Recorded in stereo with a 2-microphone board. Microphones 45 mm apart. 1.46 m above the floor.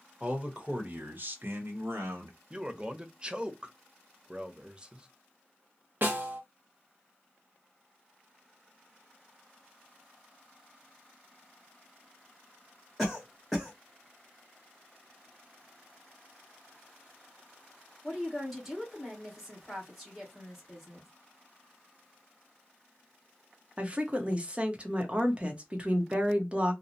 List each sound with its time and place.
0.2 s a man speaking: 25° right (ahead or behind), 1.3 m; by 2.4 s 65° right (ahead or behind), 0.9 m
2.5 s a man speaking: 20° right (ahead or behind), 0.6 m
6.0 s a snare drum: 45° right (ahead or behind), 1.1 m
13.0 s a cough: 5° left (ahead or behind), 0.8 m
18.0 s a woman speaking: centre (ahead or behind), 1.8 m
23.8 s a woman speaking: 30° right (ahead or behind), 0.8 m